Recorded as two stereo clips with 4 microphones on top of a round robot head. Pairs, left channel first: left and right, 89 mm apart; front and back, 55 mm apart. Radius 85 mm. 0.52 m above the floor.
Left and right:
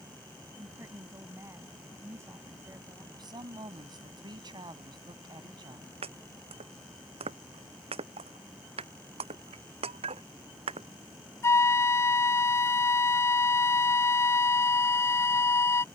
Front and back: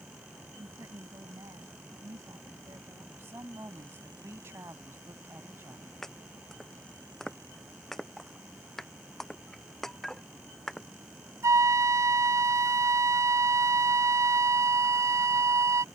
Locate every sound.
0.6 s a woman speaking: 150° right
3.1 s a woman speaking: 130° right
6.0 s chopping: 85° right
11.4 s a flute: 150° left